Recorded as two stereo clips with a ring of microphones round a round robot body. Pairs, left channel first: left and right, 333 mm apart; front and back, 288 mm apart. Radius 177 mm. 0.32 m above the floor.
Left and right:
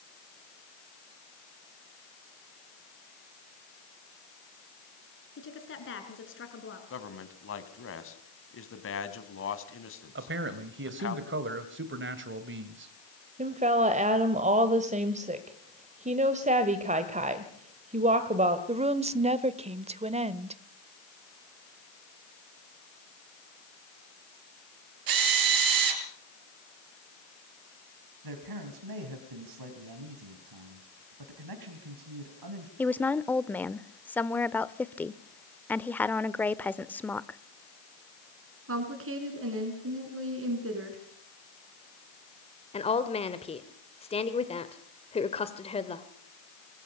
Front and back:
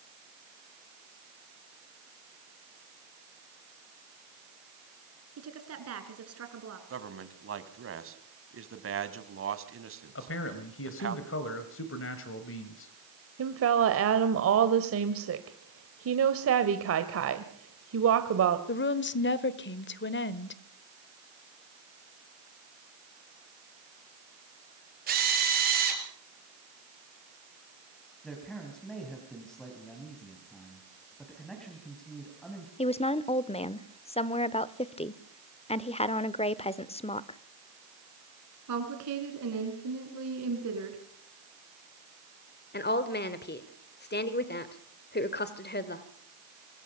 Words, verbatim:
He took a step back as if struck a blow. Government-like dress is the badge of lost innocence. Apparently, he assumed the color of supernatural beings. Him fella Adam all the same sick. He no savvy kai kai. He walk about. The ruins never came to an end. Their parents may have been slightly uneasy at times, but the connection continued uninterrupted. He was not an old man, somewhere about fifty, and he had on a grey peasant smock. Complicated and infinitely embittered. An old man appeared, standing without, who accosted her thus.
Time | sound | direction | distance
5.4 | a woman speaking | 145° left | 4.5 m
6.9 | a man speaking | 140° left | 2.5 m
10.2 | a man speaking | 40° right | 1.6 m
13.4 | a woman speaking | 155° right | 1.5 m
18.7 | a woman speaking | 25° right | 1.1 m
25.1 | a drill | 115° right | 4.5 m
28.2 | a man speaking | 90° right | 3.5 m
32.8 | a woman speaking | 15° left | 0.8 m
38.7 | a woman speaking | 140° right | 4 m
42.7 | a woman speaking | 30° left | 1.5 m